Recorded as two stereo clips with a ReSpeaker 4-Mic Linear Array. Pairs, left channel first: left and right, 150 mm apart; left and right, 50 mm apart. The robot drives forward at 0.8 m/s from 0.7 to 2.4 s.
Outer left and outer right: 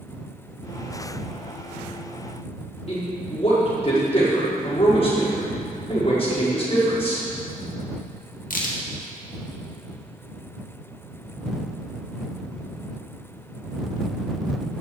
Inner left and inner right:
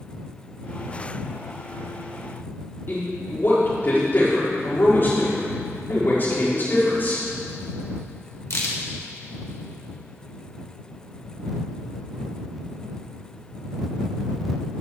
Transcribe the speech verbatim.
What did it differ from Roma's story? And whence came this difference?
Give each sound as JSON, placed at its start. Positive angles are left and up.
{"t": 2.9, "sound": "a man speaking", "side_deg": 40, "distance_m": 5.5}
{"t": 8.5, "sound": "a crack", "side_deg": 65, "distance_m": 2.0}